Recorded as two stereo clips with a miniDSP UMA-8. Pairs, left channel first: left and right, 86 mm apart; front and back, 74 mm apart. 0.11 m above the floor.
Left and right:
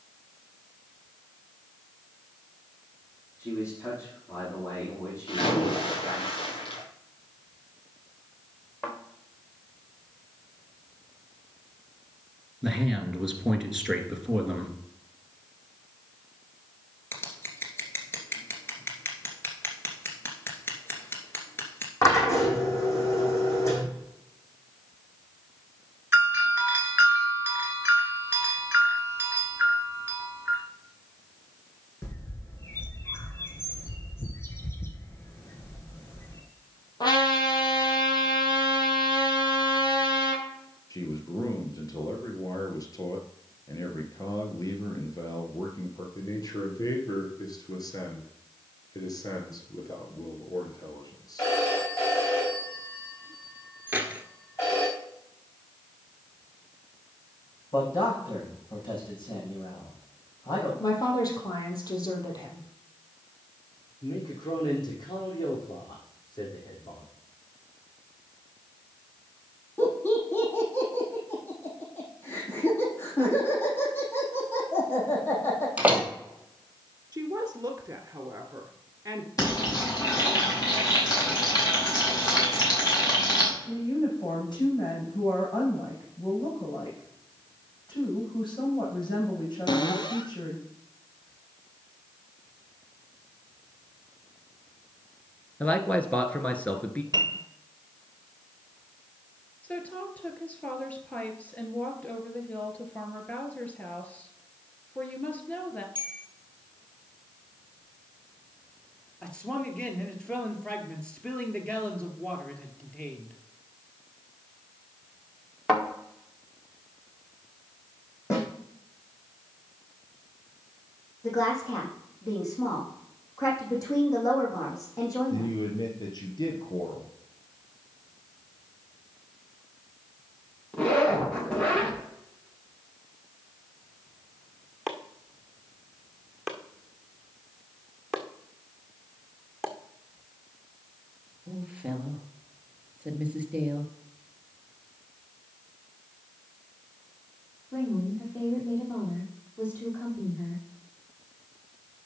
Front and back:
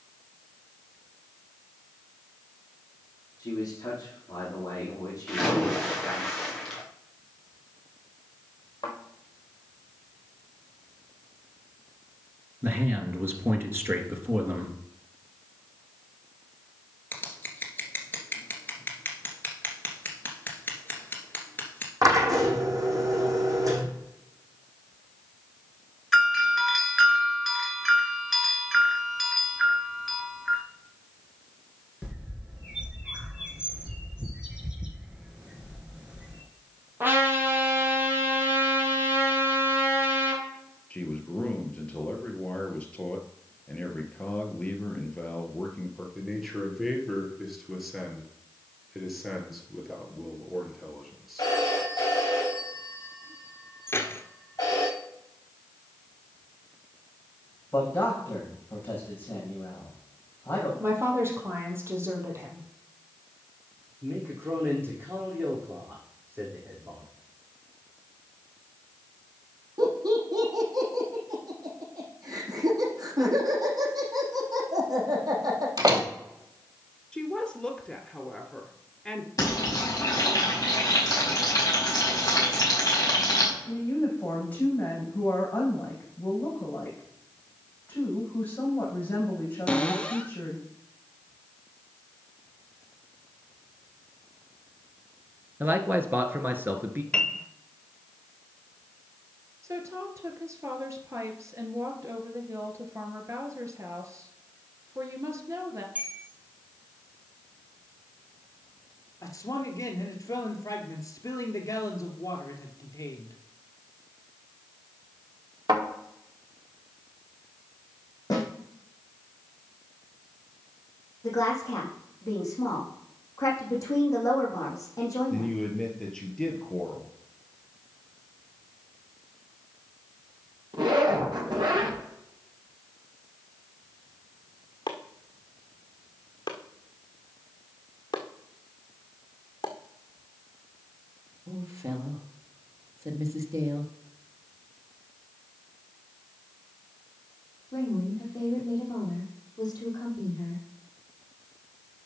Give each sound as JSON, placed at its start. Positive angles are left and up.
{"t": 3.4, "sound": "a man speaking", "azimuth_deg": 35, "distance_m": 5.0}
{"t": 5.3, "sound": "a splash", "azimuth_deg": 80, "distance_m": 3.0}
{"t": 8.8, "sound": "a thud", "azimuth_deg": 25, "distance_m": 5.5}
{"t": 12.6, "sound": "a man speaking", "azimuth_deg": -170, "distance_m": 1.9}
{"t": 17.1, "sound": "scissors", "azimuth_deg": 45, "distance_m": 2.0}
{"t": 22.0, "sound": "a drill", "azimuth_deg": 145, "distance_m": 4.5}
{"t": 26.1, "sound": "a doorbell", "azimuth_deg": -100, "distance_m": 1.6}
{"t": 32.0, "sound": "a bird", "azimuth_deg": 115, "distance_m": 1.9}
{"t": 37.0, "sound": "a trumpet", "azimuth_deg": 120, "distance_m": 2.5}
{"t": 40.9, "sound": "a man speaking", "azimuth_deg": 65, "distance_m": 1.7}
{"t": 46.1, "sound": "a man speaking", "azimuth_deg": 90, "distance_m": 2.0}
{"t": 51.4, "sound": "a phone ringing", "azimuth_deg": 35, "distance_m": 6.0}
{"t": 53.9, "sound": "keys jangling", "azimuth_deg": -30, "distance_m": 1.3}
{"t": 57.7, "sound": "a man speaking", "azimuth_deg": 65, "distance_m": 6.5}
{"t": 60.8, "sound": "a woman speaking", "azimuth_deg": 130, "distance_m": 3.0}
{"t": 64.0, "sound": "a man speaking", "azimuth_deg": 120, "distance_m": 4.0}
{"t": 69.8, "sound": "laughter", "azimuth_deg": 155, "distance_m": 5.5}
{"t": 75.8, "sound": "a door slam", "azimuth_deg": -160, "distance_m": 2.5}
{"t": 77.1, "sound": "a woman speaking", "azimuth_deg": -85, "distance_m": 1.4}
{"t": 79.4, "sound": "frying", "azimuth_deg": 40, "distance_m": 6.0}
{"t": 83.6, "sound": "a woman speaking", "azimuth_deg": 65, "distance_m": 6.5}
{"t": 89.7, "sound": "a cupboard door", "azimuth_deg": 70, "distance_m": 0.9}
{"t": 95.6, "sound": "a man speaking", "azimuth_deg": 150, "distance_m": 1.3}
{"t": 97.1, "sound": "a piano", "azimuth_deg": -75, "distance_m": 1.1}
{"t": 99.6, "sound": "a woman speaking", "azimuth_deg": 155, "distance_m": 1.9}
{"t": 106.0, "sound": "a bell", "azimuth_deg": 110, "distance_m": 3.0}
{"t": 109.2, "sound": "a man speaking", "azimuth_deg": 15, "distance_m": 2.0}
{"t": 115.7, "sound": "a thud", "azimuth_deg": 180, "distance_m": 5.0}
{"t": 118.3, "sound": "a snare drum", "azimuth_deg": 35, "distance_m": 4.5}
{"t": 121.2, "sound": "a woman speaking", "azimuth_deg": 40, "distance_m": 4.5}
{"t": 125.3, "sound": "a man speaking", "azimuth_deg": 75, "distance_m": 1.8}
{"t": 130.7, "sound": "a zipper", "azimuth_deg": 165, "distance_m": 5.0}
{"t": 134.9, "sound": "chopping", "azimuth_deg": 0, "distance_m": 1.6}
{"t": 141.5, "sound": "a woman speaking", "azimuth_deg": -160, "distance_m": 2.0}
{"t": 147.7, "sound": "a woman speaking", "azimuth_deg": 30, "distance_m": 4.0}